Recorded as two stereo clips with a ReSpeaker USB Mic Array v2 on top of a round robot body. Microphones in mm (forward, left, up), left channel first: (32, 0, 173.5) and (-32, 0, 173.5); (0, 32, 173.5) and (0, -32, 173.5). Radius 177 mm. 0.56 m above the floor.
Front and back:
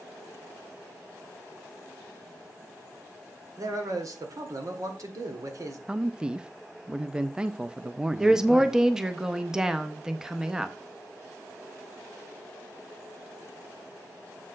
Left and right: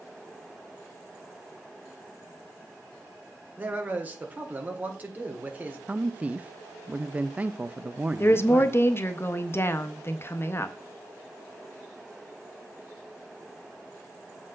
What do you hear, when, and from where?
3.6 s a man speaking: 155° right, 2.0 m
5.9 s a man speaking: 125° right, 0.6 m
8.2 s a woman speaking: 105° left, 0.9 m